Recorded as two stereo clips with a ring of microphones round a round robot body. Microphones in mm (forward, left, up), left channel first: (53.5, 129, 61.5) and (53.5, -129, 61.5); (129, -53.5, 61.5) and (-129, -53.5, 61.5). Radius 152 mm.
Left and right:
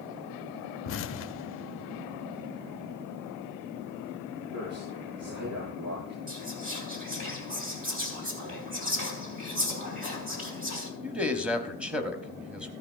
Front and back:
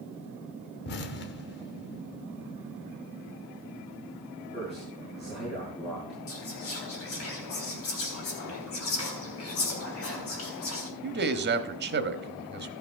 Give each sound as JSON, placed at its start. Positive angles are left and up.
{"t": 0.8, "sound": "an explosion", "azimuth_deg": 50, "distance_m": 0.7}
{"t": 4.5, "sound": "a man speaking", "azimuth_deg": -65, "distance_m": 8.0}
{"t": 6.3, "sound": "whispering", "azimuth_deg": -30, "distance_m": 5.0}
{"t": 11.0, "sound": "a man speaking", "azimuth_deg": -175, "distance_m": 1.2}